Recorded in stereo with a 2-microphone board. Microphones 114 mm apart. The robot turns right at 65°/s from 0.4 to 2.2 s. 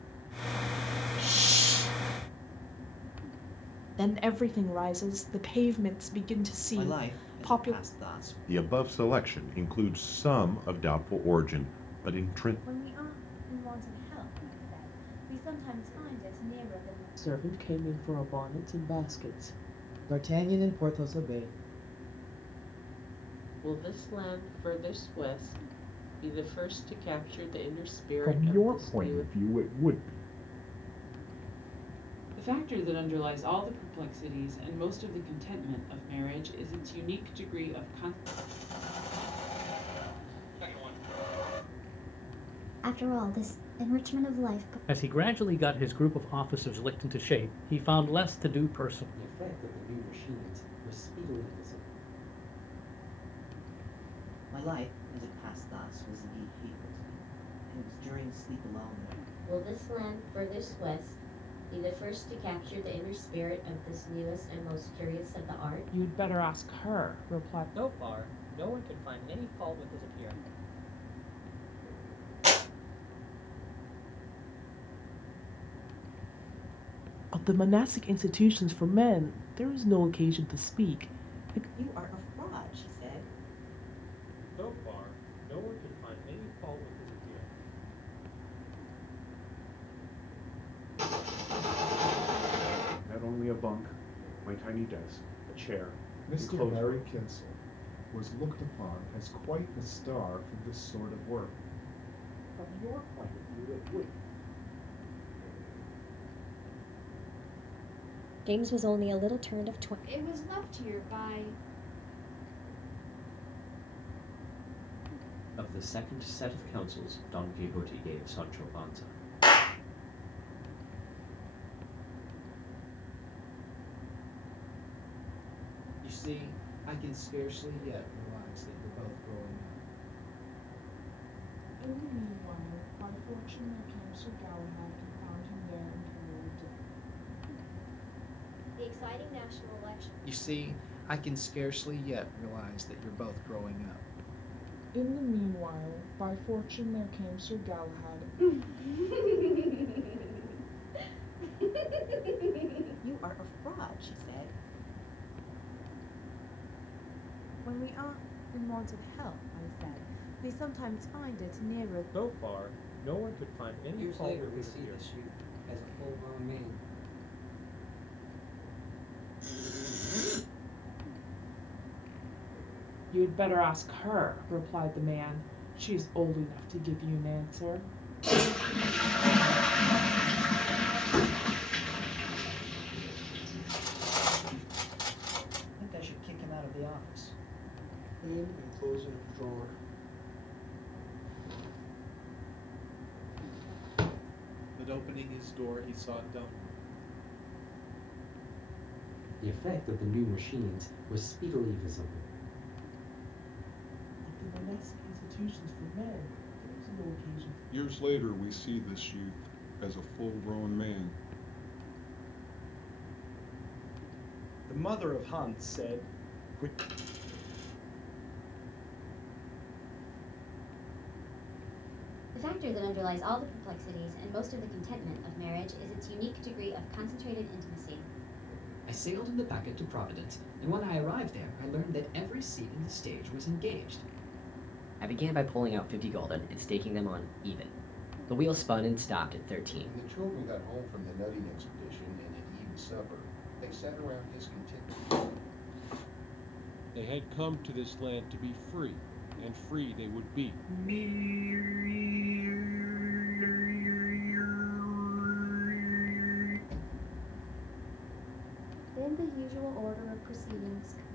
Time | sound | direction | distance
1.2 | a hiss | 100° right | 1.7 m
4.0 | a woman speaking | 5° right (ahead or behind) | 0.9 m
6.8 | a man speaking | 60° left (ahead or behind) | 1.5 m
8.5 | a man speaking | 20° left (ahead or behind) | 0.5 m
12.7 | a woman speaking | 25° right (ahead or behind) | 2.5 m
17.2 | a woman speaking | 30° left (ahead or behind) | 1.3 m
20.1 | a man speaking | 35° right (ahead or behind) | 0.6 m
23.6 | a woman speaking | 45° left (ahead or behind) | 1.5 m
28.2 | a man speaking | 20° right (ahead or behind) | 0.6 m
32.4 | a woman speaking | 70° right (ahead or behind) | 2.5 m
38.3 | sawing | 65° left (ahead or behind) | 1.6 m
40.6 | a man speaking | 70° right (ahead or behind) | 3 m
42.8 | a woman speaking | 25° right (ahead or behind) | 1.5 m
44.9 | a man speaking | 20° left (ahead or behind) | 0.7 m
49.2 | a man speaking | 65° right (ahead or behind) | 2.5 m
54.5 | a man speaking | 45° right (ahead or behind) | 1.6 m
59.5 | a woman speaking | 50° right (ahead or behind) | 3 m
65.9 | a woman speaking | 45° left (ahead or behind) | 0.8 m
67.8 | a man speaking | 50° right (ahead or behind) | 1.5 m
72.4 | a clap | 85° right | 4 m
77.3 | a woman speaking | 15° right (ahead or behind) | 0.6 m
81.8 | a woman speaking | 60° right (ahead or behind) | 2 m
84.6 | a man speaking | 55° left (ahead or behind) | 1.9 m
91.0 | sawing | 75° right (ahead or behind) | 2 m
93.0 | a man speaking | 10° right (ahead or behind) | 1.0 m
96.3 | a man speaking | 60° left (ahead or behind) | 1.3 m
102.5 | a man speaking | 35° right (ahead or behind) | 2.5 m
108.5 | a woman speaking | 60° right (ahead or behind) | 0.5 m
110.1 | a woman speaking | 80° right | 3 m
115.6 | a man speaking | 25° left (ahead or behind) | 1.6 m
119.4 | a clap | 40° left (ahead or behind) | 1.3 m
126.0 | a man speaking | 70° right (ahead or behind) | 1.8 m
131.8 | a woman speaking | 85° right | 5.5 m
138.8 | a woman speaking | 75° right (ahead or behind) | 2.5 m
140.2 | a man speaking | 10° left (ahead or behind) | 0.9 m
144.9 | a woman speaking | 40° right (ahead or behind) | 1.3 m
148.4 | laughter | 75° right (ahead or behind) | 5.5 m
153.0 | a woman speaking | 45° left (ahead or behind) | 1.3 m
157.7 | a woman speaking | 25° left (ahead or behind) | 0.8 m
162.1 | a man speaking | 35° left (ahead or behind) | 0.6 m
164.0 | a man speaking | 80° right | 5 m
169.4 | a zipper | 15° right (ahead or behind) | 1.5 m
173.1 | a woman speaking | 55° right (ahead or behind) | 1.5 m
178.2 | a toilet flushing | 5° left (ahead or behind) | 1.6 m
183.7 | cutlery clinking | 40° left (ahead or behind) | 1.7 m
185.8 | a man speaking | 75° right (ahead or behind) | 6 m
188.2 | a drawer | 40° right (ahead or behind) | 0.7 m
194.8 | a man speaking | 60° right (ahead or behind) | 1.4 m
199.4 | a man speaking | 45° right (ahead or behind) | 2.5 m
204.2 | a woman speaking | 65° right (ahead or behind) | 4 m
207.7 | a man speaking | 50° left (ahead or behind) | 1.0 m
214.7 | a man speaking | 5° left (ahead or behind) | 1.6 m
216.8 | a dropped coin | 65° right (ahead or behind) | 4.5 m
222.3 | a woman speaking | 35° right (ahead or behind) | 2.5 m
228.9 | a man speaking | 80° right | 3 m
235.0 | a man speaking | 15° right (ahead or behind) | 1.1 m
239.8 | a man speaking | 80° right | 5.5 m
244.9 | a drawer | 55° left (ahead or behind) | 1.3 m
246.9 | a man speaking | 60° right (ahead or behind) | 0.7 m
250.7 | singing | 60° right (ahead or behind) | 2.5 m
256.7 | an explosion | 75° right (ahead or behind) | 5.5 m
258.9 | a woman speaking | 35° right (ahead or behind) | 1.5 m